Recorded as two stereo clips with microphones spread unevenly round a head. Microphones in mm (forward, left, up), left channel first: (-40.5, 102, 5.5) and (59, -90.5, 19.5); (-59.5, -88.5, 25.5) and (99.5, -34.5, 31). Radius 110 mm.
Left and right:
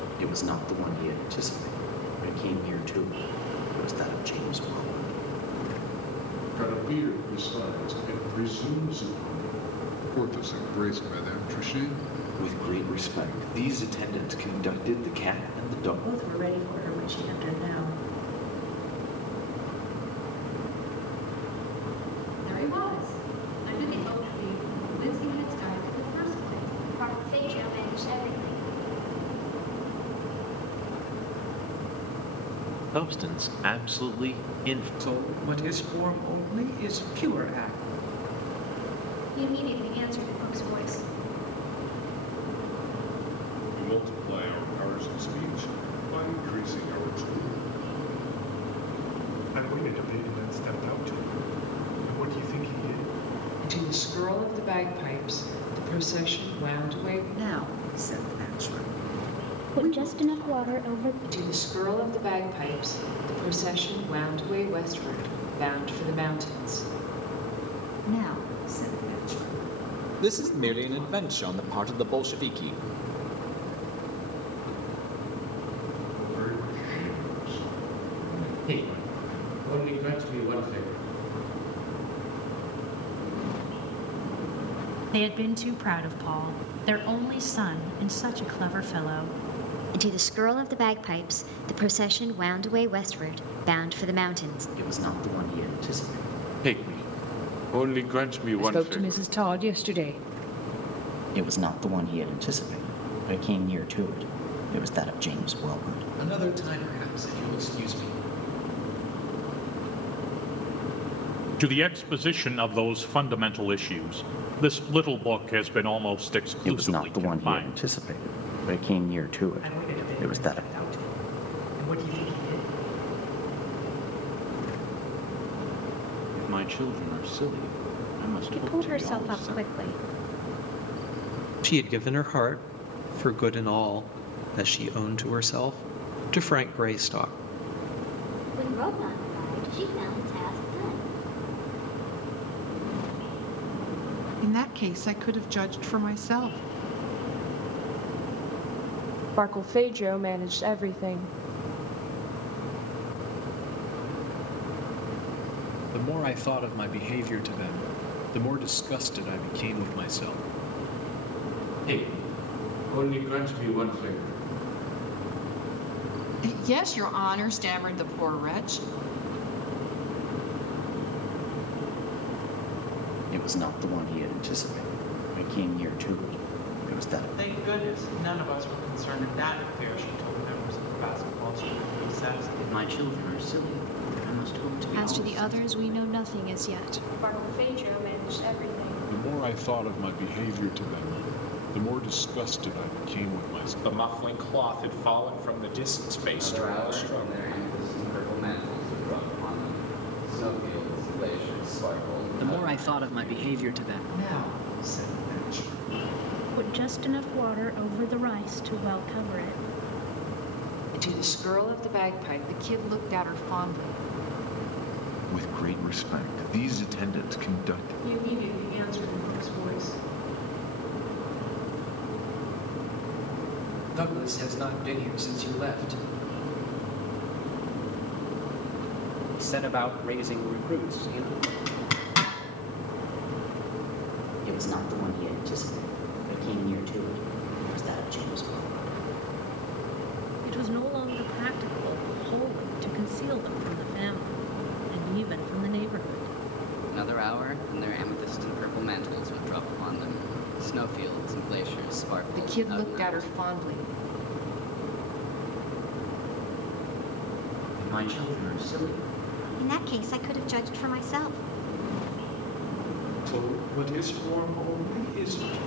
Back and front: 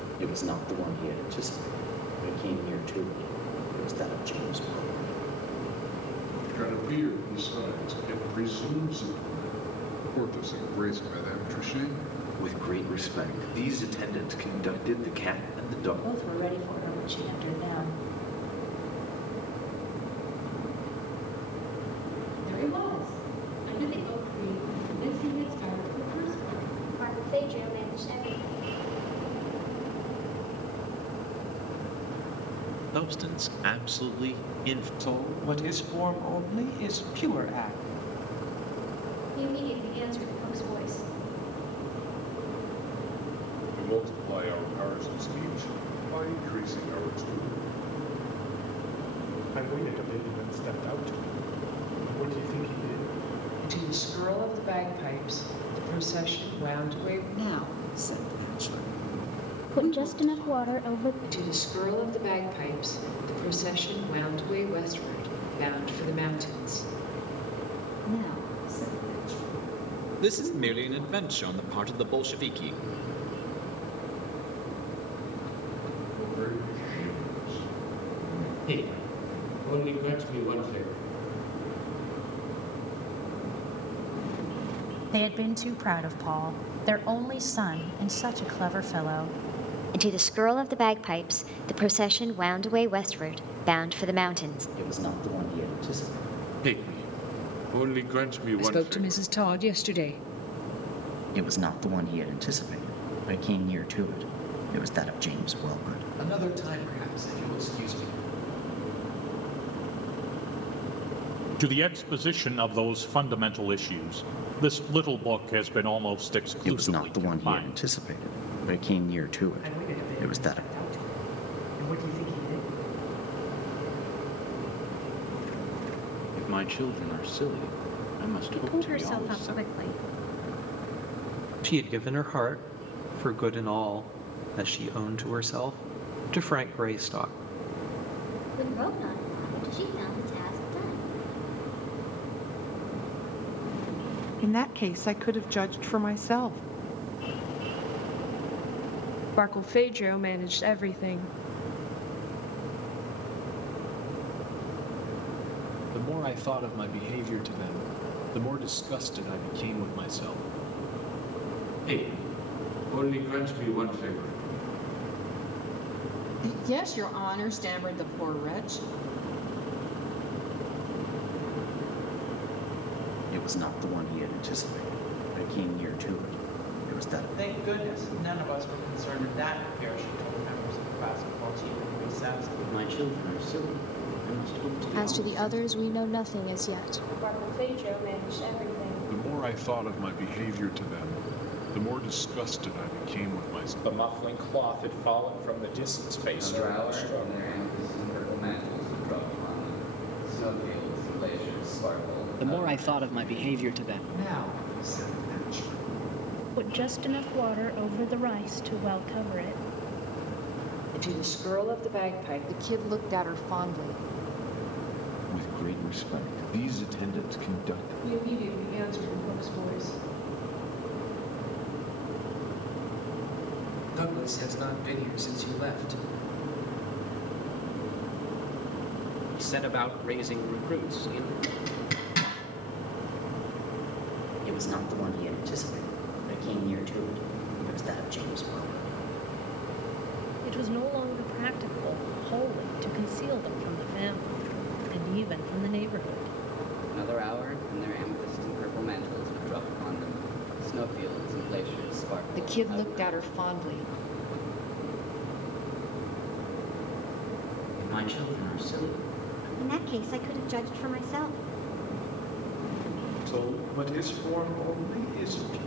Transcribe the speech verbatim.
It was not the one he had anticipated when he came near to it. It was that of James Bond. It got a beard besides. It presumes upon it. Porthos embraced Madame Trichet. With great respect, these attendants conducted the cat and the dog. Both were ready for her when she entered now. There he was, under the oak tree, whence he had started in the first place. Parthenia makes everything. Substance absolutely infinite. So what is form only is pure act. He immediately answered the cook's voice. We multiply our powers of speech by increasing our tune. I waited a bit and then stepped out to him. What do you think he did? To the skirl of the bagpipes, the procession wound away. Now, said the matchman. Put just enough water over. To the skirl of the bagpipes, the procession wound away westward, bound for the mountains. Now, said the matchman. This is merely an invention on the part of the Bolsheviki. Hey, only grant me one favor. They had been too proud of Paul, their only son and such a clever fellow. And to the skirl of the bagpipes, the procession wound away westward, bound for the mountains. It was not the one he had anticipated. Hey, only grant me I one favor. I spoke to Missus Todd yesterday. It was not the one he had anticipated, but it came near to it. It was that of James Wellgood. Another time, perhaps, if you'll excuse me. To the exposition of those fundamental issues, this little book has been almost exclusively It was not the one he had anticipated, but it came near to it. It was that of... And what do you think he did? If my children are silly, I must hope to be always... She pulled herself up quickly. She had given her heart, for good and all, as she owned to herself, to Frank Greystock. When Ronan arrived, she found the task done. In that case, I could have judged for myself. Barkilphedro managed everything. The more I thought of my behavior to them, the more disgusted I became with myself. Hey, only grant me one favor. Yes, Your Honor, stammered the poor wretch. It was not the one he had anticipated, but it came near to it. It was that of... Thank goodness, none of us were concerned in that affair, she told members of her basketball team at recess. If my children are silly, I must hope to be... As to the others, we know nothing as yet. Barkilphedro managed everything. The more I thought of my behavior to them, the more disgusted I became with myself. The muffling cloth had fallen from the disc's face during the struggle. Their amethyst and purple mantles were brought upon them. Snowfields and glaciers sparkled. The more I thought of my behavior to them. Now, said the matchman. Put just enough water over the rice to well cover it. And to the skirl of the bagpipe, the kid looked at her fondly. With great respect, these attendants conducted... He immediately answered the cook's voice. Douglas has not been here since you left. He set about raising recruits in... It was not the one he had anticipated, but it came near to it. It was that of James Wellgood. It was no longer practicable wholly to conceal them from the family, and even from the neighborhood. Another hour, and their amethyst and purple mantles would drop upon them. Snowfields and glaciers sparkled. The kid looked at her fondly. If my children are silly... In that case, I could have judged for myself. So, what is form only is...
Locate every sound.
0.2 s a man speaking: 125° left, 4 m
6.6 s a man speaking: straight behind, 7.5 m
10.2 s a man speaking: 160° left, 3 m
12.4 s a man speaking: straight behind, 3.5 m
16.0 s a woman speaking: 115° right, 3.5 m
22.4 s a woman speaking: 130° left, 9.5 m
27.0 s a woman speaking: 140° left, 5 m
32.9 s a man speaking: 20° left, 1.0 m
35.0 s a man speaking: 110° right, 2.5 m
39.4 s a woman speaking: 140° left, 5.5 m
43.7 s a man speaking: 155° left, 4.5 m
49.5 s a man speaking: 130° left, 6 m
53.6 s a woman speaking: 160° left, 4 m
57.3 s a woman speaking: 105° right, 2.5 m
59.8 s a woman speaking: 120° right, 0.7 m
61.2 s a woman speaking: 130° right, 4 m
68.1 s a woman speaking: 140° left, 1.7 m
70.2 s a man speaking: 10° left, 1.2 m
76.1 s a man speaking: 150° left, 5.5 m
78.7 s a man speaking: 120° right, 4.5 m
85.1 s a woman speaking: 50° right, 1.2 m
89.9 s a woman speaking: 65° right, 0.7 m
94.8 s a man speaking: 140° left, 3 m
96.6 s a man speaking: 25° left, 1.2 m
98.6 s a woman speaking: 145° right, 0.7 m
101.3 s a man speaking: straight ahead, 1.4 m
106.2 s a man speaking: 165° left, 7 m
111.6 s a man speaking: 25° left, 0.6 m
116.7 s a man speaking: 165° right, 0.7 m
119.6 s a man speaking: 150° left, 6.5 m
126.4 s a man speaking: 120° right, 1.1 m
128.6 s a woman speaking: 160° right, 1.2 m
131.6 s a man speaking: 100° left, 0.7 m
138.6 s a woman speaking: 145° right, 4 m
144.4 s a woman speaking: 85° right, 0.7 m
149.4 s a woman speaking: 140° right, 0.7 m
155.9 s a man speaking: 80° left, 1.0 m
161.9 s a man speaking: 175° left, 9 m
166.4 s a woman speaking: 125° left, 1.5 m
173.3 s a man speaking: 170° left, 2 m
177.4 s a woman speaking: 155° left, 5.5 m
182.6 s a man speaking: 125° left, 3.5 m
184.9 s a woman speaking: 90° right, 0.6 m
187.2 s a woman speaking: 125° left, 5.5 m
189.1 s a man speaking: 110° left, 0.7 m
193.8 s a man speaking: 150° left, 2 m
196.4 s a man speaking: 150° right, 5.5 m
202.4 s a man speaking: 25° right, 0.8 m
204.1 s a woman speaking: 170° left, 7 m
206.6 s a woman speaking: 20° right, 1.1 m
210.9 s a woman speaking: 120° left, 2.5 m
212.5 s a woman speaking: 50° right, 0.8 m
215.3 s a man speaking: 135° left, 1.4 m
218.0 s a woman speaking: 150° left, 4.5 m
224.0 s a man speaking: 150° right, 5 m
229.4 s a man speaking: 165° right, 2 m
231.4 s a zipper: 145° left, 2.5 m
234.4 s a man speaking: 175° right, 4.5 m
240.4 s a woman speaking: 20° right, 1.1 m
246.9 s a man speaking: 100° left, 1.5 m
252.4 s a woman speaking: 110° right, 1.3 m
257.8 s a man speaking: 140° right, 6 m
259.6 s a woman speaking: 100° left, 1.6 m
263.3 s a man speaking: 175° left, 4 m